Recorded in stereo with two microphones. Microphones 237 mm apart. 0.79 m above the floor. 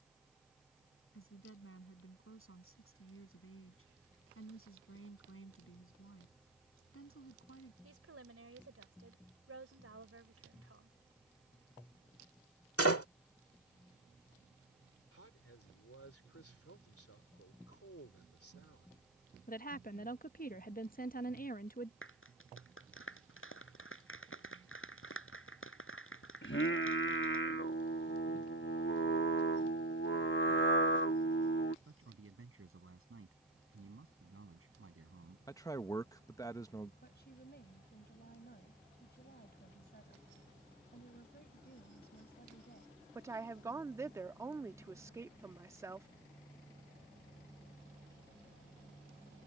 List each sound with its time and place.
1.1 s a woman speaking: 65° left (ahead or behind)
7.8 s a woman speaking: 75° right (ahead or behind)
12.8 s a door slam: 80° left
15.1 s a man speaking: 70° left (ahead or behind)
19.5 s a woman speaking: 35° left (ahead or behind)
22.0 s a clap: 60° left (ahead or behind)
26.4 s singing: 55° left (ahead or behind)
31.9 s a man speaking: 65° right (ahead or behind)
35.5 s a man speaking: 15° left (ahead or behind)
37.0 s a woman speaking: 45° left (ahead or behind)
43.1 s a woman speaking: 10° right (ahead or behind)